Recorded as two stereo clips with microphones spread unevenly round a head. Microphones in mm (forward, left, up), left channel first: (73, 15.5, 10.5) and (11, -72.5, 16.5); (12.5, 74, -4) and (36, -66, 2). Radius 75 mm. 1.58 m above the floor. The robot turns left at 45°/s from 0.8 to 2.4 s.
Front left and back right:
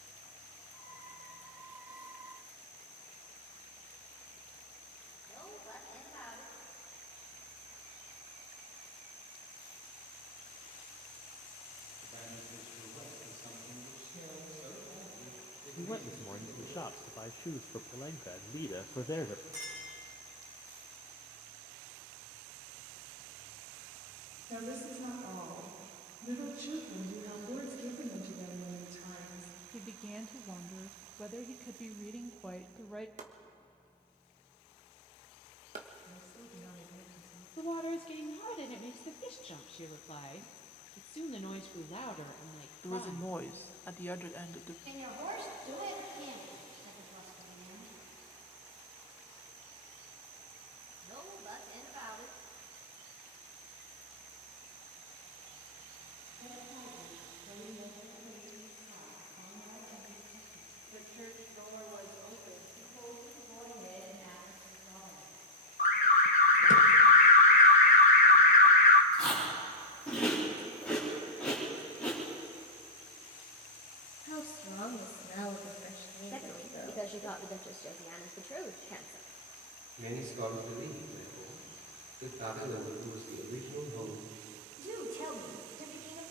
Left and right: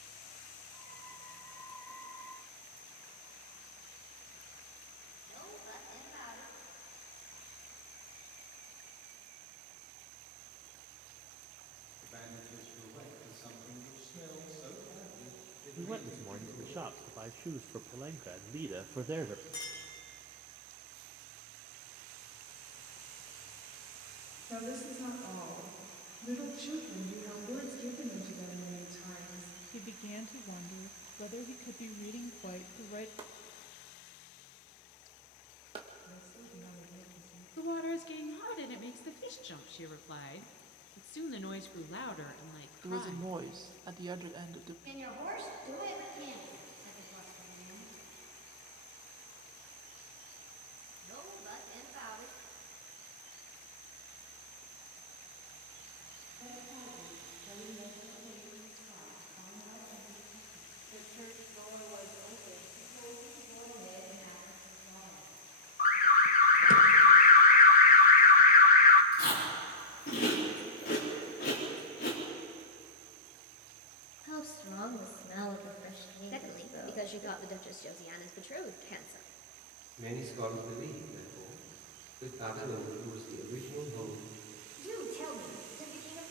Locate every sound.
5.2 s a woman speaking: 130° left, 6.5 m
12.0 s a man speaking: 170° right, 8.5 m
15.8 s a man speaking: 5° right, 0.6 m
19.5 s a clink: 165° left, 4 m
24.5 s a woman speaking: 170° right, 8.5 m
29.7 s a woman speaking: 145° left, 0.8 m
33.2 s chopping: 140° right, 1.6 m
36.0 s a woman speaking: 145° left, 7.5 m
37.6 s a woman speaking: 110° left, 1.1 m
42.8 s a woman speaking: 20° right, 1.0 m
44.8 s a woman speaking: 120° right, 10 m
51.0 s a woman speaking: 90° right, 2.5 m
56.4 s a woman speaking: 155° right, 8 m
60.9 s a woman speaking: 140° right, 4.5 m
62.8 s a woman speaking: 140° left, 8 m
65.8 s an alarm: 70° left, 1.1 m
69.1 s chewing: 140° left, 4.5 m
74.2 s a woman speaking: 80° left, 2.5 m
76.3 s a woman speaking: 135° left, 1.1 m
80.0 s a man speaking: 140° right, 5 m
84.8 s a woman speaking: 160° right, 6.5 m